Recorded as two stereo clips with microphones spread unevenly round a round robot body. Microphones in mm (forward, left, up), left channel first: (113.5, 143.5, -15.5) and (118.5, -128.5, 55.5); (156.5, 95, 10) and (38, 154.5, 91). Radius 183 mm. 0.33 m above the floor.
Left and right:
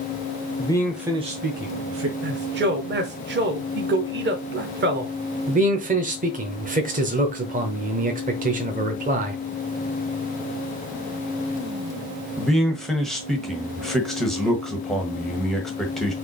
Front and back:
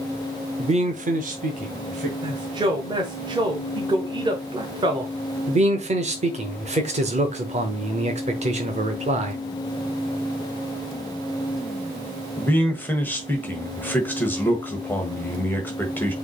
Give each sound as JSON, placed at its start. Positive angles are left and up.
{"t": 0.6, "sound": "a man speaking", "azimuth_deg": 75, "distance_m": 0.9}
{"t": 2.2, "sound": "a man speaking", "azimuth_deg": -110, "distance_m": 0.9}
{"t": 5.5, "sound": "a man speaking", "azimuth_deg": -150, "distance_m": 1.0}
{"t": 12.4, "sound": "a man speaking", "azimuth_deg": 15, "distance_m": 1.4}